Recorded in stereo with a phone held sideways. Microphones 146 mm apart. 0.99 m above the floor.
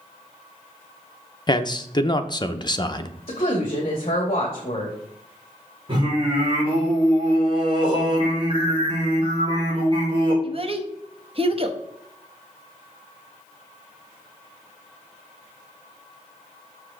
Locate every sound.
1.5 s a man speaking: 30° left (ahead or behind), 0.6 m
3.3 s a woman speaking: 45° left (ahead or behind), 1.7 m
5.9 s singing: 35° right (ahead or behind), 3 m
10.4 s a child speaking: 40° right (ahead or behind), 0.9 m